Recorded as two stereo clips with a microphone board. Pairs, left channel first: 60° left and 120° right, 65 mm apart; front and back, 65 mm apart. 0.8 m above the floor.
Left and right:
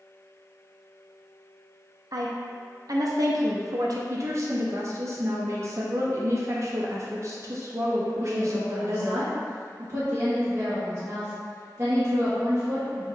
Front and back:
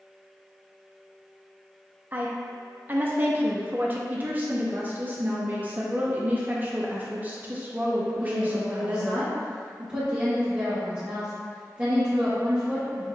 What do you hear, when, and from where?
2.1 s a woman speaking: 120° right, 0.7 m
4.1 s a woman speaking: 125° right, 0.6 m
8.2 s a woman speaking: 130° right, 1.0 m